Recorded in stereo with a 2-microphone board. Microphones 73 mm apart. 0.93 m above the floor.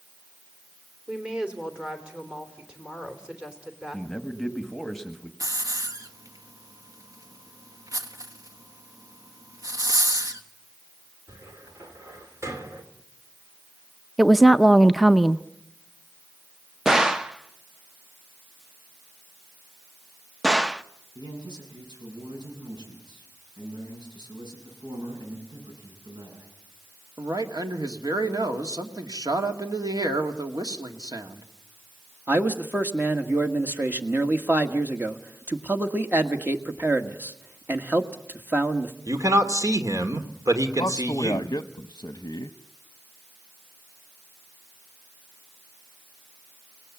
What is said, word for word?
We may as well drive to Amalfi tomorrow, suggested Beth. We never did before since we... It was not long in coming. He anticipates rewards and punishments, and learns to solicit the former and interpret the latter. Right under his very nose, something shot up into the air with a whistling sound. I was the first man of your administration nearly five years ago to publicly advocate preparedness and helped to found the... You cannot see him, but he can That's see you. That's the way I get them, said he.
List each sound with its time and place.
1.1 s a woman speaking: 15° right (ahead or behind), 3 m
3.9 s a man speaking: 5° left (ahead or behind), 1.9 m
5.4 s a hiss: 55° right (ahead or behind), 1.4 m
11.3 s a cupboard door: 45° right (ahead or behind), 3 m
14.2 s a woman speaking: centre (ahead or behind), 0.5 m
16.9 s a gunshot: 10° right (ahead or behind), 0.7 m
21.1 s a man speaking: 85° right, 9 m
27.2 s a man speaking: 60° right (ahead or behind), 2 m
32.3 s a man speaking: 25° right (ahead or behind), 1.6 m
39.1 s a man speaking: 50° right (ahead or behind), 2 m
40.8 s a man speaking: 65° left (ahead or behind), 0.7 m